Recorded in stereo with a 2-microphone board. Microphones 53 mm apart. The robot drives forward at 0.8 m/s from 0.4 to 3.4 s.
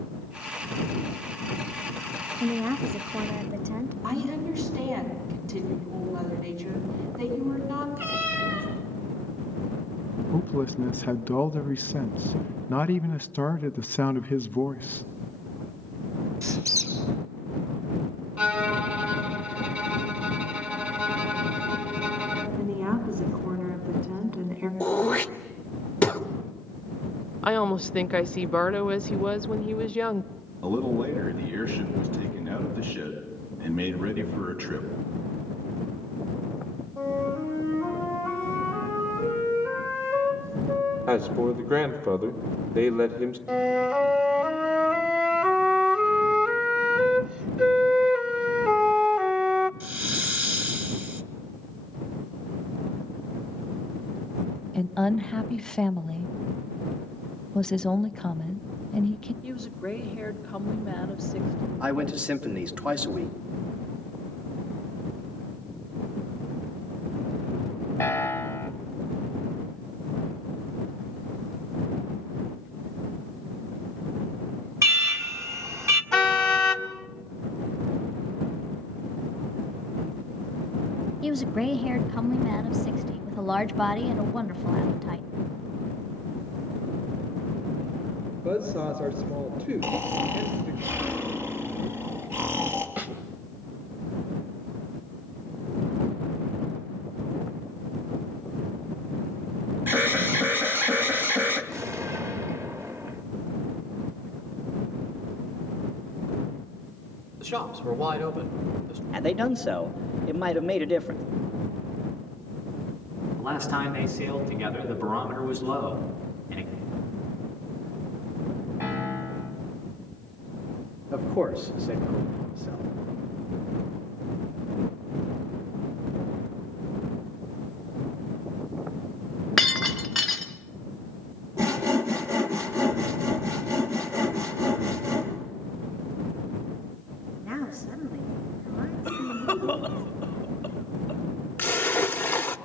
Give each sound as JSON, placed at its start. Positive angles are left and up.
{"t": 2.4, "sound": "a woman speaking", "side_deg": -40, "distance_m": 1.1}
{"t": 4.0, "sound": "a woman speaking", "side_deg": -85, "distance_m": 7.0}
{"t": 8.0, "sound": "a cat meowing", "side_deg": -45, "distance_m": 6.5}
{"t": 10.3, "sound": "a man speaking", "side_deg": 40, "distance_m": 0.8}
{"t": 16.4, "sound": "a squeak", "side_deg": -80, "distance_m": 4.0}
{"t": 18.4, "sound": "a violin", "side_deg": -30, "distance_m": 1.6}
{"t": 22.6, "sound": "a woman speaking", "side_deg": -40, "distance_m": 2.5}
{"t": 24.8, "sound": "throat clearing", "side_deg": 25, "distance_m": 1.9}
{"t": 27.4, "sound": "a woman speaking", "side_deg": 25, "distance_m": 0.5}
{"t": 30.6, "sound": "a man speaking", "side_deg": -40, "distance_m": 5.5}
{"t": 37.0, "sound": "a flute", "side_deg": -65, "distance_m": 10.0}
{"t": 41.1, "sound": "a man speaking", "side_deg": -50, "distance_m": 1.4}
{"t": 43.5, "sound": "a flute", "side_deg": -15, "distance_m": 0.9}
{"t": 49.8, "sound": "a hiss", "side_deg": -35, "distance_m": 1.3}
{"t": 54.7, "sound": "a woman speaking", "side_deg": 15, "distance_m": 0.7}
{"t": 59.4, "sound": "a woman speaking", "side_deg": 10, "distance_m": 1.6}
{"t": 61.8, "sound": "a man speaking", "side_deg": -25, "distance_m": 2.0}
{"t": 68.0, "sound": "a piano", "side_deg": 45, "distance_m": 1.4}
{"t": 74.8, "sound": "an alarm", "side_deg": -70, "distance_m": 2.0}
{"t": 76.1, "sound": "a car horn", "side_deg": 10, "distance_m": 2.5}
{"t": 81.2, "sound": "a woman speaking", "side_deg": 0, "distance_m": 0.8}
{"t": 88.4, "sound": "a woman speaking", "side_deg": -35, "distance_m": 2.0}
{"t": 89.8, "sound": "snoring", "side_deg": -60, "distance_m": 3.0}
{"t": 93.0, "sound": "a snare drum", "side_deg": -35, "distance_m": 3.0}
{"t": 99.9, "sound": "an alarm", "side_deg": -45, "distance_m": 3.0}
{"t": 101.7, "sound": "an explosion", "side_deg": -65, "distance_m": 1.0}
{"t": 107.4, "sound": "a man speaking", "side_deg": -75, "distance_m": 4.5}
{"t": 109.1, "sound": "a man speaking", "side_deg": -10, "distance_m": 1.3}
{"t": 113.4, "sound": "a man speaking", "side_deg": -55, "distance_m": 8.0}
{"t": 118.8, "sound": "a piano", "side_deg": -60, "distance_m": 6.0}
{"t": 121.1, "sound": "a man speaking", "side_deg": -25, "distance_m": 2.0}
{"t": 129.6, "sound": "breaking glass", "side_deg": 0, "distance_m": 2.0}
{"t": 131.6, "sound": "sawing", "side_deg": -75, "distance_m": 3.5}
{"t": 137.3, "sound": "a woman speaking", "side_deg": -40, "distance_m": 7.0}
{"t": 139.1, "sound": "a cough", "side_deg": 30, "distance_m": 3.0}
{"t": 141.6, "sound": "a splash", "side_deg": 30, "distance_m": 1.3}